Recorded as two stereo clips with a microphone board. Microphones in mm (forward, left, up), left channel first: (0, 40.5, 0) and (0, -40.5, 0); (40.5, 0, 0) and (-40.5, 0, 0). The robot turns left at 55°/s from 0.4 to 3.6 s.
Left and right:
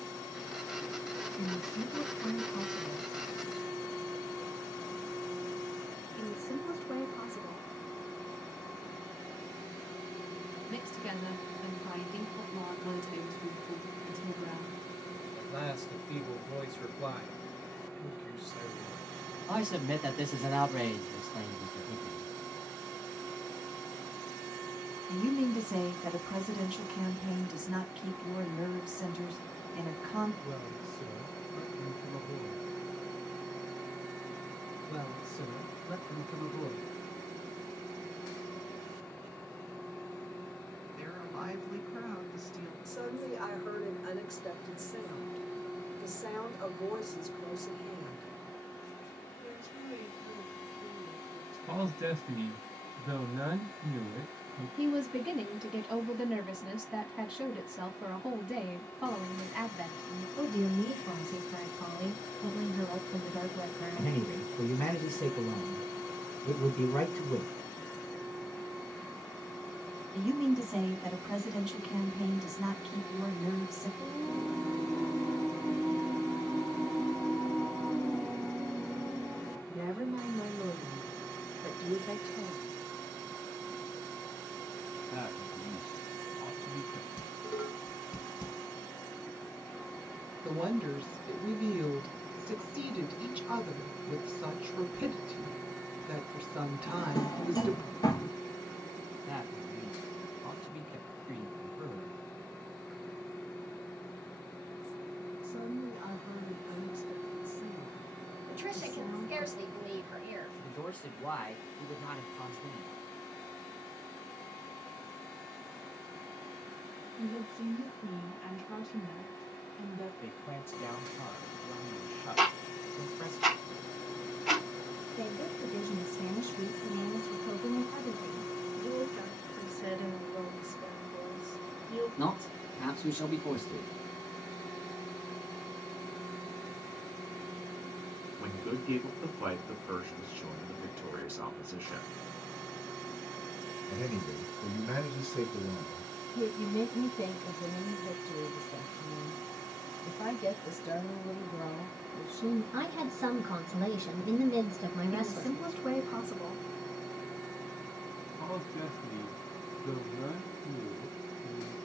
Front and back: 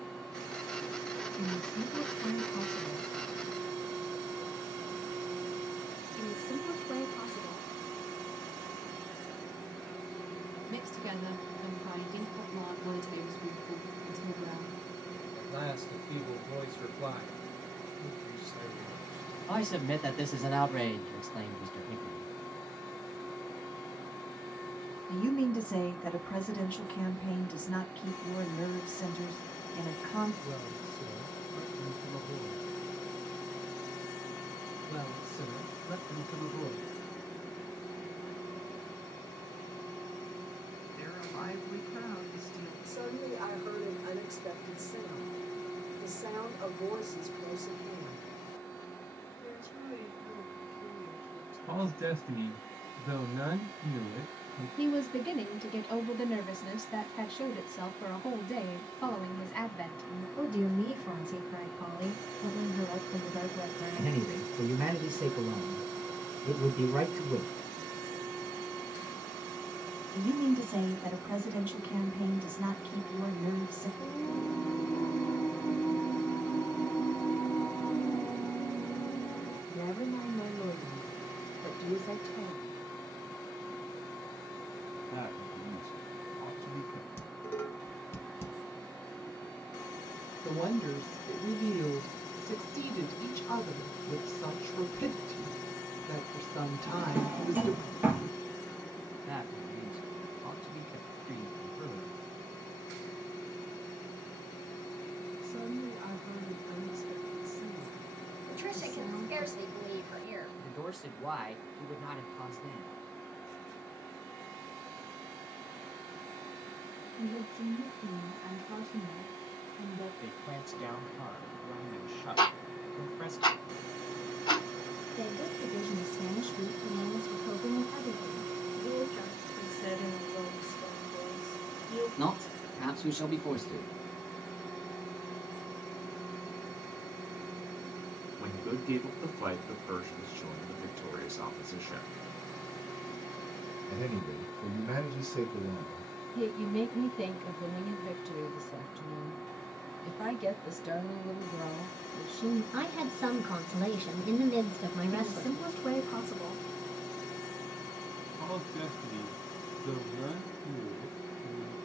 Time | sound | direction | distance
1.4 | a woman speaking | 100° left | 2 m
6.2 | a woman speaking | 70° left | 1.2 m
10.7 | a woman speaking | 165° left | 1.6 m
15.3 | a man speaking | 175° left | 1.6 m
19.5 | a man speaking | 45° right | 1.2 m
25.1 | a woman speaking | 35° right | 1.0 m
30.4 | a man speaking | 155° left | 1.4 m
34.9 | a man speaking | 25° left | 1.5 m
41.0 | a woman speaking | straight ahead | 1.7 m
42.9 | a woman speaking | 175° left | 1.5 m
49.4 | a woman speaking | 140° right | 1.9 m
51.7 | a man speaking | 135° right | 2.0 m
54.8 | a woman speaking | 40° right | 1.0 m
60.4 | a woman speaking | 160° left | 1.6 m
64.0 | a man speaking | 130° left | 1.1 m
70.1 | a woman speaking | 165° right | 1.1 m
74.0 | singing | 5° right | 1.0 m
79.7 | a woman speaking | 35° right | 1.5 m
85.1 | a man speaking | 160° right | 2 m
87.2 | dishes clattering | 25° right | 0.8 m
90.4 | a woman speaking | 25° right | 1.5 m
96.9 | a drawer | 115° left | 0.8 m
99.3 | a man speaking | 135° right | 1.2 m
105.4 | a woman speaking | 155° right | 1.7 m
108.5 | a woman speaking | 140° right | 2.0 m
110.6 | a man speaking | 100° left | 1.0 m
117.2 | a woman speaking | 175° right | 1.5 m
120.2 | a man speaking | 95° left | 1.4 m
122.4 | ticking | straight ahead | 0.8 m
125.2 | a woman speaking | 125° left | 1.1 m
128.8 | a woman speaking | 50° right | 1.4 m
132.2 | a man speaking | 70° left | 1.7 m
138.4 | a man speaking | 140° right | 1.4 m
143.9 | a man speaking | 170° left | 2 m
146.3 | a woman speaking | 100° left | 1.2 m
152.7 | a woman speaking | 115° right | 1.4 m
155.1 | a woman speaking | 30° right | 1.2 m
158.4 | a man speaking | 80° left | 1.2 m